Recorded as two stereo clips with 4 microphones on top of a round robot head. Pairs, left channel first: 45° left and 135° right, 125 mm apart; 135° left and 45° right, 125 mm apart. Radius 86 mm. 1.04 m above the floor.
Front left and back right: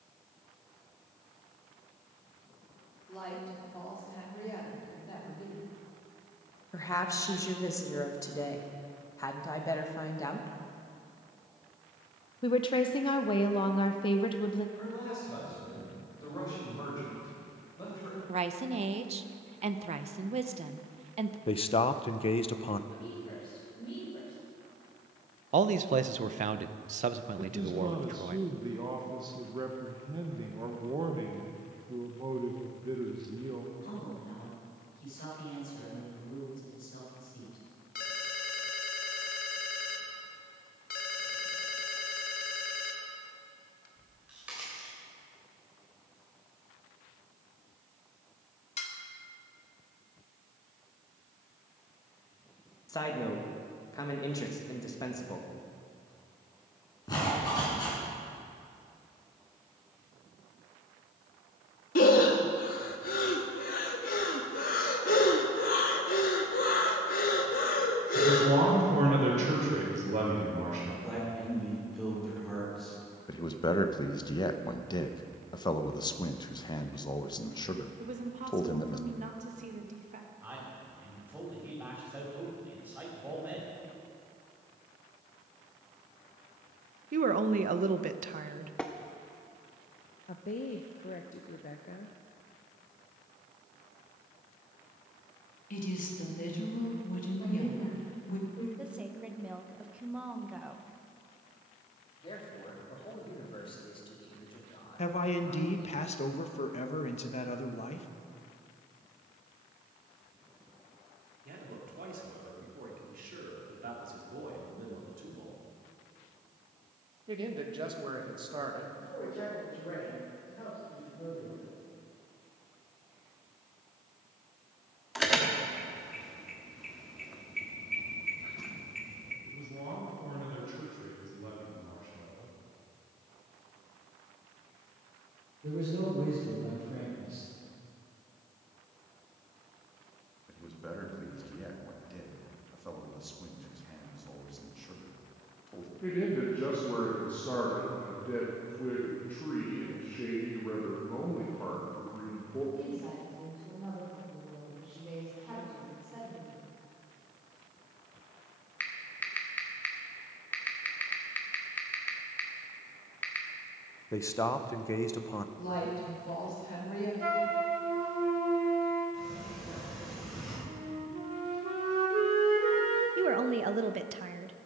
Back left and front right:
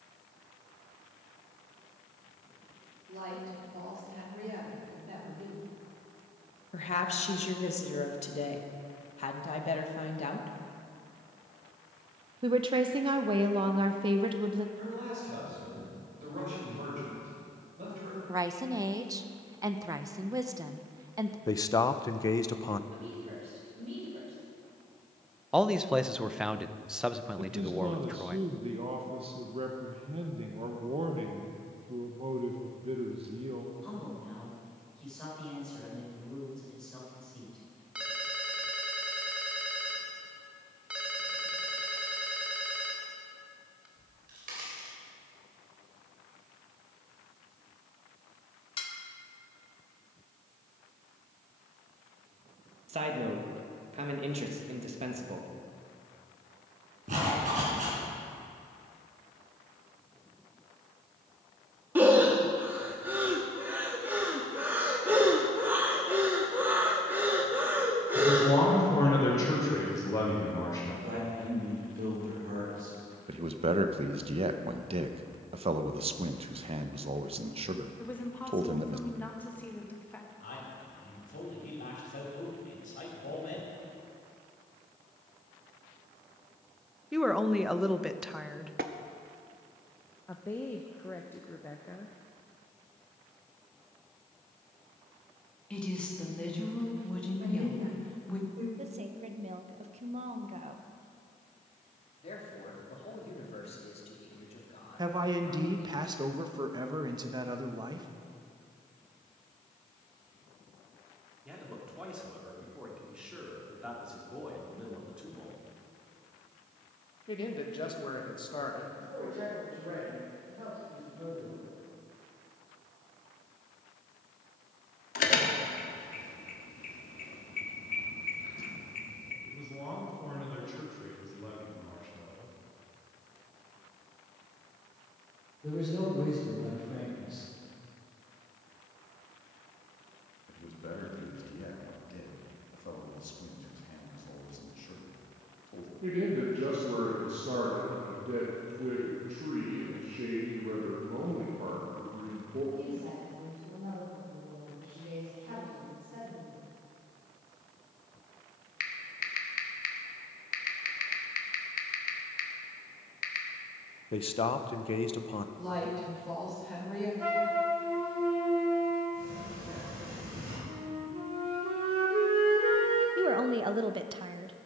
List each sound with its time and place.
3.1 s a woman speaking: 40° right, 3.5 m; by 5.7 s straight ahead, 3.5 m
6.7 s a woman speaking: 110° left, 1.4 m
12.4 s a woman speaking: straight ahead, 0.6 m
14.8 s a man speaking: 15° right, 5.5 m
18.3 s a woman speaking: 105° right, 0.8 m
21.5 s a man speaking: 80° left, 0.6 m
22.9 s a woman speaking: 5° right, 5 m
25.5 s a man speaking: 130° right, 0.6 m
27.4 s a man speaking: 80° right, 1.1 m
33.8 s a man speaking: 50° left, 4.5 m
38.0 s a ringtone: 35° left, 1.1 m
44.0 s a crack: 55° right, 4 m
48.8 s dishes clattering: 85° left, 1.2 m
52.9 s a man speaking: 15° right, 1.5 m
57.1 s a zipper: 15° right, 4.5 m
62.0 s breathing: 30° left, 1.0 m
68.2 s a man speaking: 165° right, 4 m
71.0 s a man speaking: 40° right, 4.5 m
73.3 s a man speaking: 10° right, 0.8 m
78.0 s a woman speaking: 150° right, 1.6 m
80.4 s a man speaking: 150° left, 3.5 m
87.1 s a woman speaking: 135° right, 0.7 m
88.8 s tapping: 35° right, 0.6 m
90.3 s a woman speaking: 60° left, 0.6 m
95.7 s a woman speaking: 50° left, 1.8 m
97.4 s a woman speaking: 10° right, 3.5 m
98.8 s a woman speaking: 55° right, 1.1 m
102.2 s a man speaking: 95° left, 3 m
105.0 s a man speaking: 10° left, 0.9 m
111.5 s a man speaking: 130° right, 2.5 m
117.3 s a man speaking: straight behind, 1.6 m
119.0 s a man speaking: 15° right, 5 m
125.2 s an alarm: 135° left, 1.5 m
129.4 s a man speaking: 140° right, 5.5 m
135.6 s a man speaking: 135° right, 3.5 m
140.5 s a man speaking: 140° left, 2.0 m
146.0 s a man speaking: 30° right, 1.8 m
152.8 s a woman speaking: 55° right, 3 m
158.8 s typing on a keyboard: 125° left, 1.5 m
164.1 s a man speaking: 105° left, 0.8 m
165.6 s a woman speaking: 40° left, 4 m
167.2 s a flute: 125° right, 2.5 m
169.1 s a sliding door: 45° right, 6.5 m
170.7 s a flute: 90° right, 1.4 m
173.2 s a woman speaking: 100° right, 0.6 m